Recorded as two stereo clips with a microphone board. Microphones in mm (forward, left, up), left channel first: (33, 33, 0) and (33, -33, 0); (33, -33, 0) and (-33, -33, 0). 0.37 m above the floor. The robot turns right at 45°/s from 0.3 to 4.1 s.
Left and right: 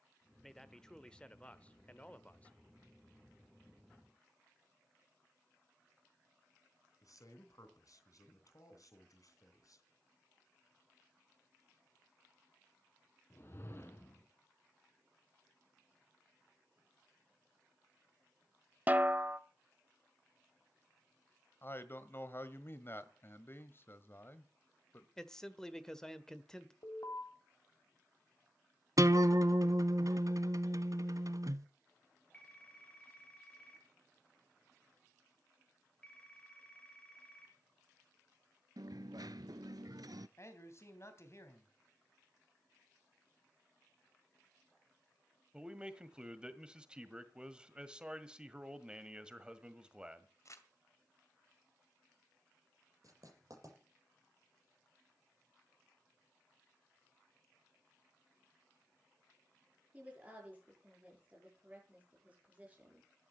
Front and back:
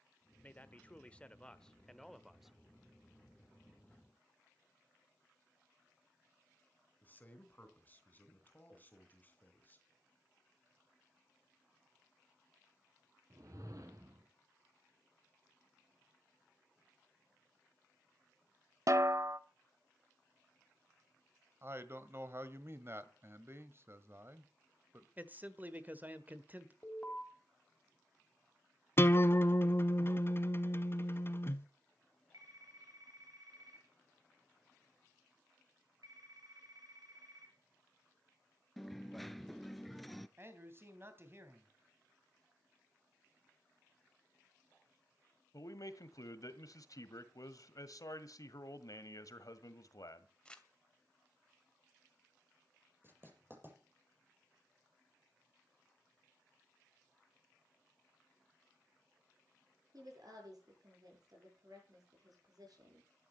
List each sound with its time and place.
0.4 s a man speaking: 10° left, 0.9 m; by 2.6 s 105° left, 0.9 m
7.0 s a man speaking: 60° left, 3 m
13.3 s a whoosh: 145° left, 2.5 m
18.9 s a snare drum: 150° right, 0.7 m
21.6 s a man speaking: 135° left, 1.6 m
25.2 s a man speaking: 160° left, 1.3 m
26.8 s an alarm: 75° left, 3 m
29.0 s a guitar: 55° right, 0.8 m
32.3 s a phone ringing: 160° left, 3.5 m
38.8 s a dropped coin: 90° right, 0.7 m
40.4 s a man speaking: 130° left, 3 m
45.5 s a man speaking: 15° right, 1.7 m
50.5 s crumpling: 70° left, 2 m
53.0 s writing: 125° right, 7.5 m
59.9 s a woman speaking: 160° right, 9.5 m